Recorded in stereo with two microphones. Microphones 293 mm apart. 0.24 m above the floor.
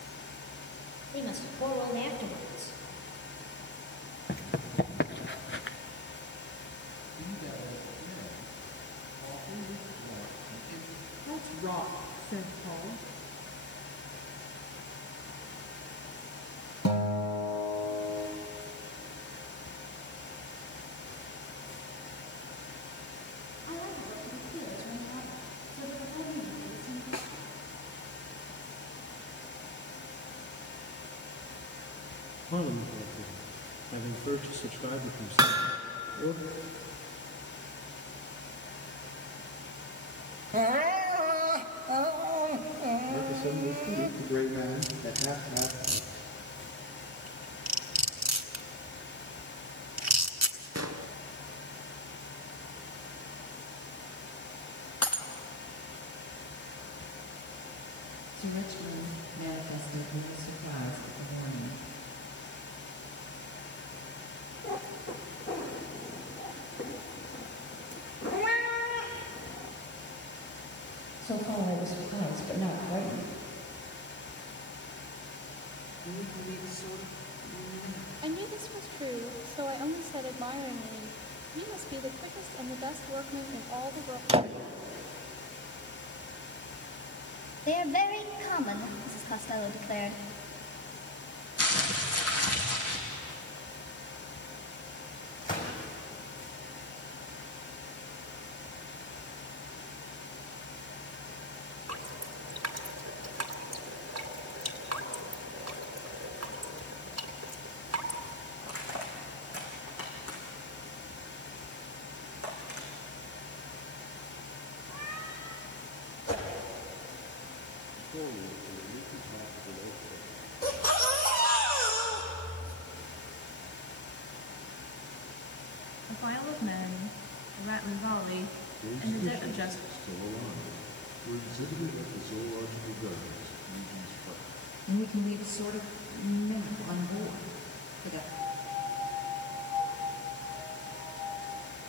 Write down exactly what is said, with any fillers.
We must quarrel afterwards. That's rot, said Paul. Harlem Collective, having purchased subscriber from Sam. Marcusson was the great man at half half. Sir Richmond manifested little surprise at the warning. So far I was surprised, but not frightened. I knew this was true, so I only said admiringly, "You must be the quickest and the best workman in all the world." They are very common, Missus Costello declared. A file of men, the Rattling Valley, and the debt of justice. Still alive. We're exhibited at the Zoological Gardens, Regent's Park. And we can leave a sort of menu on board for that.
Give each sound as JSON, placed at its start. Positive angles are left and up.
{"t": 1.1, "sound": "a woman speaking", "side_deg": 35, "distance_m": 5.5}
{"t": 4.3, "sound": "running footsteps", "side_deg": 35, "distance_m": 2.0}
{"t": 7.2, "sound": "a man speaking", "side_deg": 35, "distance_m": 6.0}
{"t": 11.3, "sound": "a woman speaking", "side_deg": 45, "distance_m": 4.5}
{"t": 16.9, "sound": "a guitar", "side_deg": 70, "distance_m": 4.0}
{"t": 23.7, "sound": "a woman speaking", "side_deg": 30, "distance_m": 8.5}
{"t": 27.1, "sound": "a snare drum", "side_deg": 65, "distance_m": 2.5}
{"t": 32.5, "sound": "a man speaking", "side_deg": 25, "distance_m": 2.5}
{"t": 35.4, "sound": "hammering", "side_deg": -10, "distance_m": 2.0}
{"t": 40.5, "sound": "crying", "side_deg": -30, "distance_m": 1.0}
{"t": 43.1, "sound": "a man speaking", "side_deg": 45, "distance_m": 4.5}
{"t": 44.8, "sound": "cutlery clinking", "side_deg": -70, "distance_m": 1.5}
{"t": 50.8, "sound": "an explosion", "side_deg": -60, "distance_m": 1.0}
{"t": 55.0, "sound": "breaking glass", "side_deg": 60, "distance_m": 2.0}
{"t": 58.4, "sound": "a woman speaking", "side_deg": 75, "distance_m": 4.0}
{"t": 64.6, "sound": "a cat meowing", "side_deg": 40, "distance_m": 4.0}
{"t": 71.2, "sound": "a woman speaking", "side_deg": 25, "distance_m": 5.5}
{"t": 76.0, "sound": "a woman speaking", "side_deg": 30, "distance_m": 5.0}
{"t": 78.2, "sound": "a woman speaking", "side_deg": -15, "distance_m": 1.0}
{"t": 84.3, "sound": "a door slam", "side_deg": -20, "distance_m": 0.8}
{"t": 87.7, "sound": "a woman speaking", "side_deg": 30, "distance_m": 1.7}
{"t": 91.6, "sound": "crumpling", "side_deg": 60, "distance_m": 4.5}
{"t": 95.4, "sound": "a gunshot", "side_deg": 30, "distance_m": 6.0}
{"t": 101.9, "sound": "dripping", "side_deg": -60, "distance_m": 2.0}
{"t": 108.6, "sound": "crushing", "side_deg": 55, "distance_m": 6.0}
{"t": 114.9, "sound": "a cat meowing", "side_deg": 85, "distance_m": 5.5}
{"t": 116.3, "sound": "a whoosh", "side_deg": 55, "distance_m": 8.5}
{"t": 118.0, "sound": "a man speaking", "side_deg": 45, "distance_m": 4.5}
{"t": 120.6, "sound": "a baby crying", "side_deg": 30, "distance_m": 5.5}
{"t": 126.1, "sound": "a woman speaking", "side_deg": 45, "distance_m": 1.7}
{"t": 128.8, "sound": "a man speaking", "side_deg": 60, "distance_m": 6.0}
{"t": 134.9, "sound": "a woman speaking", "side_deg": 75, "distance_m": 5.0}
{"t": 138.3, "sound": "a piano", "side_deg": 80, "distance_m": 9.5}